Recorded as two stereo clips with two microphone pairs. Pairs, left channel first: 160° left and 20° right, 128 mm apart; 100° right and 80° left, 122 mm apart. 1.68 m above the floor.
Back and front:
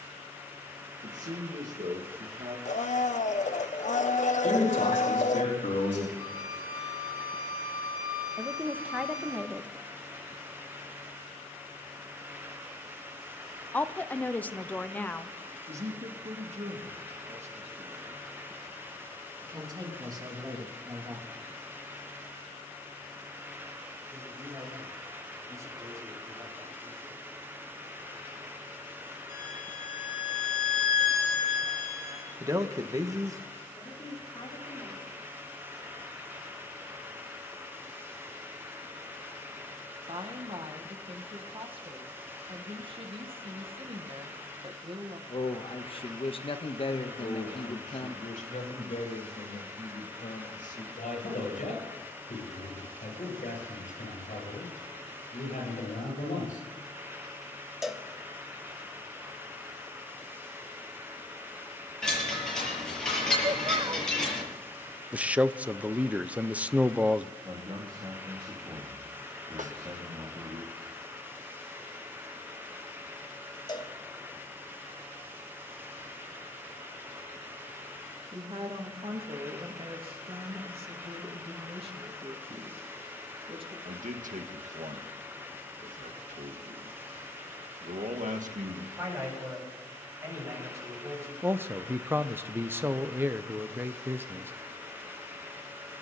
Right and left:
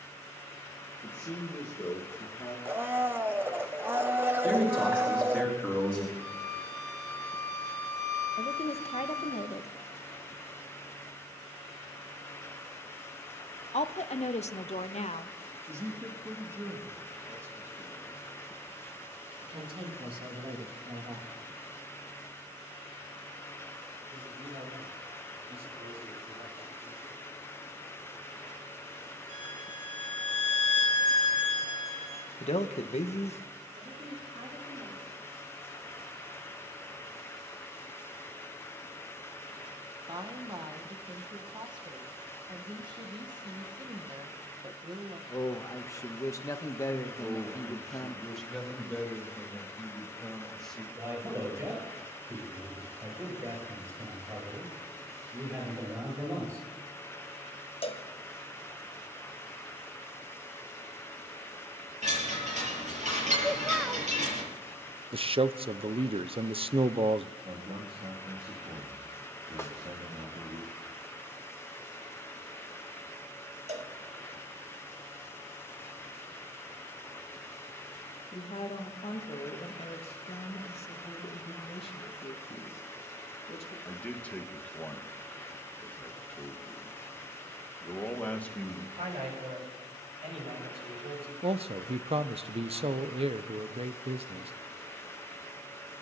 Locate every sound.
1.0 s a man speaking: 25° right, 2.5 m
2.6 s a blender: 155° left, 0.9 m
4.4 s a man speaking: 165° left, 3.5 m
6.2 s a violin: 105° left, 10 m
8.4 s a woman speaking: 95° right, 1.2 m
13.7 s a woman speaking: 125° right, 0.8 m
15.7 s a man speaking: 15° left, 2.5 m
19.4 s a woman speaking: 40° left, 3 m
24.1 s a man speaking: 50° left, 5 m
29.3 s a violin: 25° left, 7.5 m
32.4 s a man speaking: 80° right, 1.3 m
33.8 s a woman speaking: 110° left, 4.5 m
40.1 s a woman speaking: 30° left, 1.8 m
45.3 s a man speaking: 160° right, 1.4 m
47.2 s a man speaking: 175° left, 3 m
51.0 s a man speaking: 150° left, 9.5 m
57.8 s a cowbell: 105° right, 1.0 m
62.0 s a chime: 75° left, 8.5 m
63.4 s a child speaking: 5° right, 0.5 m
65.1 s a man speaking: 60° left, 0.5 m
67.4 s a man speaking: 35° left, 3 m
69.6 s a snare drum: 30° right, 1.5 m
73.7 s a cowbell: 105° left, 1.6 m
78.3 s a woman speaking: 60° right, 2.5 m
83.8 s a man speaking: 20° right, 1.8 m
89.0 s a man speaking: 50° left, 8.5 m
91.4 s a man speaking: 55° left, 0.8 m